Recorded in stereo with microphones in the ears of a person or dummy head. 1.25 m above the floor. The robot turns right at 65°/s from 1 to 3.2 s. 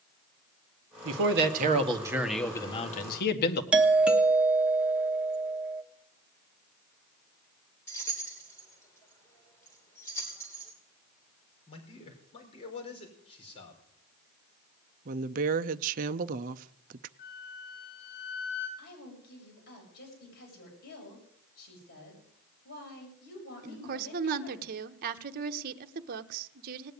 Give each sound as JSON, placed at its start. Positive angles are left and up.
{"t": 1.1, "sound": "a man speaking", "azimuth_deg": -80, "distance_m": 1.6}
{"t": 3.7, "sound": "a doorbell", "side_deg": 0, "distance_m": 1.0}
{"t": 7.9, "sound": "keys jangling", "side_deg": 15, "distance_m": 3.5}
{"t": 11.7, "sound": "a man speaking", "side_deg": 35, "distance_m": 4.5}
{"t": 15.1, "sound": "a woman speaking", "side_deg": -40, "distance_m": 0.5}
{"t": 17.2, "sound": "a flute", "side_deg": 35, "distance_m": 3.5}
{"t": 18.8, "sound": "a woman speaking", "side_deg": 55, "distance_m": 6.5}
{"t": 23.6, "sound": "a woman speaking", "side_deg": -50, "distance_m": 1.1}